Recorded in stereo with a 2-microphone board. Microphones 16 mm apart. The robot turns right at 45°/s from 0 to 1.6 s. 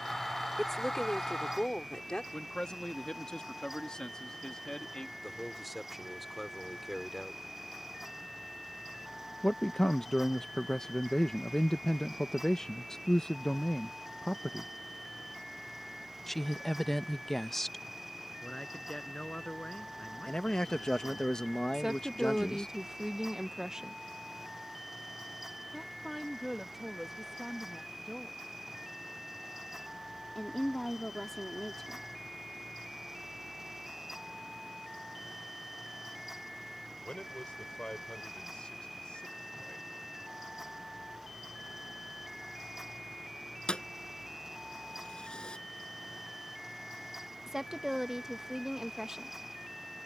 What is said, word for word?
It's looking after the bull that duck. When presently the hypnotist recovered his senses, his head ached. The whole deception was cleverly carried out. What becomes during this progressive invasion of independent cultivation, exclusive domain, property? She had evidently guessed. When I could get no other way, I might... In every act of judgment, there is a mind which judges... Acceptability to fleeting impression. That fine girl of Tola's was standing at the door. An invaluable blessing of nature. When it was the five hundred sixty-sixth night. Susceptibility to fleeting impression.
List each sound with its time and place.
0.6 s a woman speaking: 15° left; by 2.2 s 60° left
2.3 s a man speaking: 55° left (ahead or behind)
5.2 s a man speaking: 5° right (ahead or behind)
9.4 s a man speaking: 35° left (ahead or behind)
16.3 s a woman speaking: 15° left (ahead or behind)
18.4 s a man speaking: 55° left (ahead or behind)
20.3 s a man speaking: 45° left (ahead or behind)
21.7 s a woman speaking: 35° right (ahead or behind)
25.7 s a woman speaking: centre (ahead or behind)
30.4 s a woman speaking: 15° left (ahead or behind)
37.0 s a man speaking: 80° left
43.7 s a thud: 70° left (ahead or behind)
47.5 s a woman speaking: 30° right (ahead or behind)